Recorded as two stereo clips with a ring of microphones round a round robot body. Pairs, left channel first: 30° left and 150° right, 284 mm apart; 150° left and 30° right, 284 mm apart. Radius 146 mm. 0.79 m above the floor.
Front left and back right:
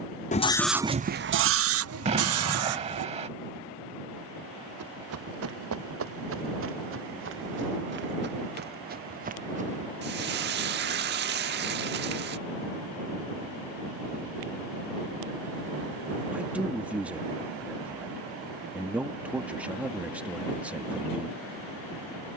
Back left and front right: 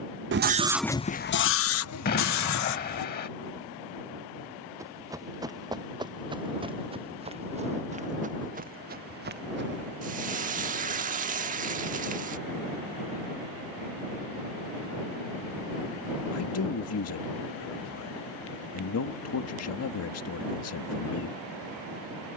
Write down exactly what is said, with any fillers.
I do refuse it, and no torture shall ever extort consent from you.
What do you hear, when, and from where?
0.3 s a scream: 20° right; by 3.0 s 175° left
2.0 s an explosion: 160° left
4.8 s running footsteps: 110° right; by 9.9 s 80° right
10.0 s frying: 95° right
16.3 s a man speaking: 125° left